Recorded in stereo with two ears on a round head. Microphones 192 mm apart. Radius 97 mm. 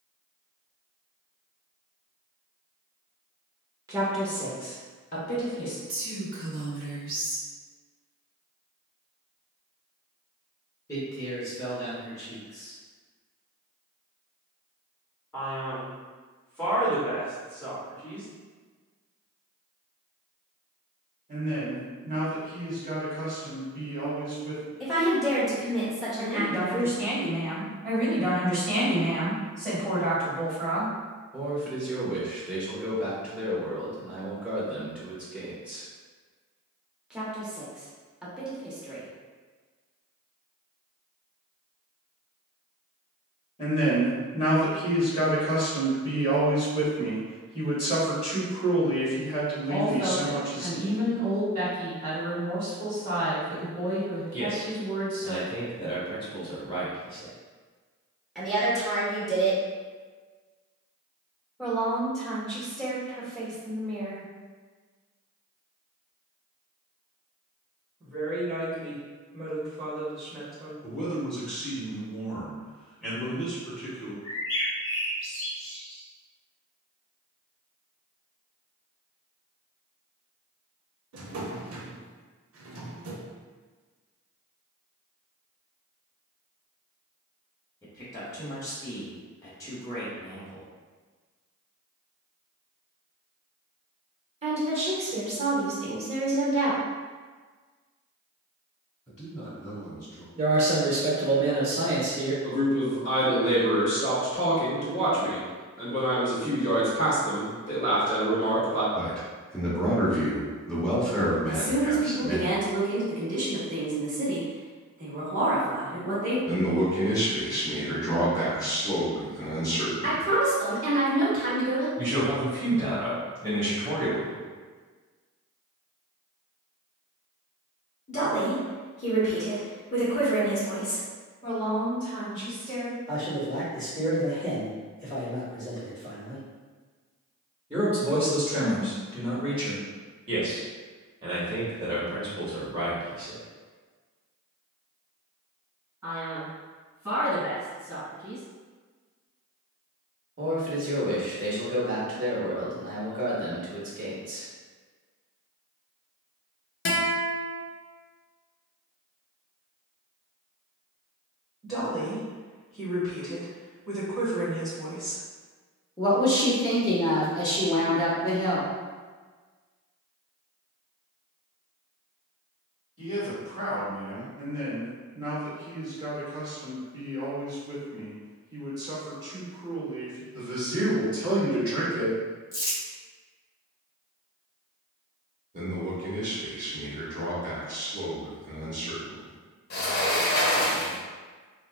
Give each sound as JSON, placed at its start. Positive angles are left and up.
{"t": 3.9, "sound": "a woman speaking", "side_deg": -15, "distance_m": 0.8}
{"t": 5.9, "sound": "a woman speaking", "side_deg": -45, "distance_m": 1.7}
{"t": 10.9, "sound": "a man speaking", "side_deg": 15, "distance_m": 1.0}
{"t": 15.3, "sound": "a man speaking", "side_deg": 10, "distance_m": 1.2}
{"t": 21.3, "sound": "a man speaking", "side_deg": -40, "distance_m": 1.7}
{"t": 24.8, "sound": "a woman speaking", "side_deg": 0, "distance_m": 1.2}
{"t": 26.2, "sound": "a woman speaking", "side_deg": 5, "distance_m": 1.1}
{"t": 27.8, "sound": "a woman speaking", "side_deg": 0, "distance_m": 2.0}
{"t": 31.3, "sound": "a man speaking", "side_deg": -5, "distance_m": 0.8}
{"t": 37.1, "sound": "a woman speaking", "side_deg": -5, "distance_m": 0.9}
{"t": 43.6, "sound": "a man speaking", "side_deg": 25, "distance_m": 1.5}
{"t": 49.7, "sound": "a woman speaking", "side_deg": -40, "distance_m": 1.8}
{"t": 54.3, "sound": "a man speaking", "side_deg": 25, "distance_m": 1.2}
{"t": 58.4, "sound": "a woman speaking", "side_deg": 0, "distance_m": 1.0}
{"t": 61.6, "sound": "a woman speaking", "side_deg": 0, "distance_m": 1.4}
{"t": 68.0, "sound": "a woman speaking", "side_deg": 0, "distance_m": 1.9}
{"t": 70.8, "sound": "a man speaking", "side_deg": 5, "distance_m": 1.7}
{"t": 74.2, "sound": "a bird", "side_deg": 60, "distance_m": 1.8}
{"t": 81.1, "sound": "a drawer", "side_deg": -65, "distance_m": 0.6}
{"t": 87.8, "sound": "a man speaking", "side_deg": 15, "distance_m": 0.8}
{"t": 94.4, "sound": "a woman speaking", "side_deg": -30, "distance_m": 1.0}
{"t": 99.1, "sound": "a man speaking", "side_deg": 20, "distance_m": 1.3}
{"t": 100.4, "sound": "a man speaking", "side_deg": -30, "distance_m": 1.0}
{"t": 102.4, "sound": "a man speaking", "side_deg": 35, "distance_m": 1.6}
{"t": 109.0, "sound": "a man speaking", "side_deg": 5, "distance_m": 0.8}
{"t": 111.5, "sound": "a woman speaking", "side_deg": -40, "distance_m": 1.1}
{"t": 116.5, "sound": "a man speaking", "side_deg": 20, "distance_m": 0.9}
{"t": 120.0, "sound": "a woman speaking", "side_deg": -40, "distance_m": 1.5}
{"t": 122.0, "sound": "a man speaking", "side_deg": -10, "distance_m": 1.6}
{"t": 128.1, "sound": "a woman speaking", "side_deg": 35, "distance_m": 1.0}
{"t": 131.4, "sound": "a woman speaking", "side_deg": 20, "distance_m": 1.9}
{"t": 133.1, "sound": "a man speaking", "side_deg": 20, "distance_m": 1.8}
{"t": 137.7, "sound": "a man speaking", "side_deg": -10, "distance_m": 1.3}
{"t": 140.3, "sound": "a man speaking", "side_deg": -20, "distance_m": 1.2}
{"t": 146.0, "sound": "a man speaking", "side_deg": -10, "distance_m": 1.9}
{"t": 150.4, "sound": "a man speaking", "side_deg": -40, "distance_m": 1.0}
{"t": 156.8, "sound": "a guitar", "side_deg": 60, "distance_m": 0.6}
{"t": 161.6, "sound": "a woman speaking", "side_deg": 0, "distance_m": 1.9}
{"t": 166.0, "sound": "a woman speaking", "side_deg": 20, "distance_m": 0.8}
{"t": 173.0, "sound": "a man speaking", "side_deg": 30, "distance_m": 2.0}
{"t": 174.4, "sound": "a man speaking", "side_deg": -20, "distance_m": 1.0}
{"t": 180.3, "sound": "a man speaking", "side_deg": -15, "distance_m": 1.5}
{"t": 182.5, "sound": "crumpling", "side_deg": 15, "distance_m": 1.3}
{"t": 185.5, "sound": "a man speaking", "side_deg": -35, "distance_m": 1.2}
{"t": 189.7, "sound": "a sliding door", "side_deg": 45, "distance_m": 0.6}